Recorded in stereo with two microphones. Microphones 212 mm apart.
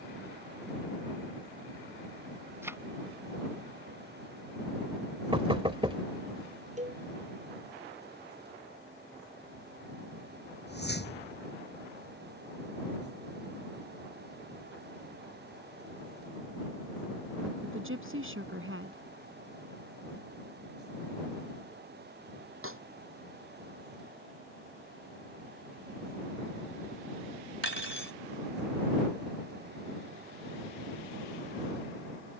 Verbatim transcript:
The gypsy shook her head.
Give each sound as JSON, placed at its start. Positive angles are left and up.
{"t": 2.6, "sound": "a thud", "side_deg": -10}
{"t": 5.3, "sound": "knocking", "side_deg": -25}
{"t": 6.8, "sound": "a cowbell", "side_deg": -35}
{"t": 10.7, "sound": "a whoosh", "side_deg": 55}
{"t": 17.6, "sound": "a woman speaking", "side_deg": -75}
{"t": 22.6, "sound": "a snare drum", "side_deg": -85}
{"t": 27.6, "sound": "cutlery clinking", "side_deg": 65}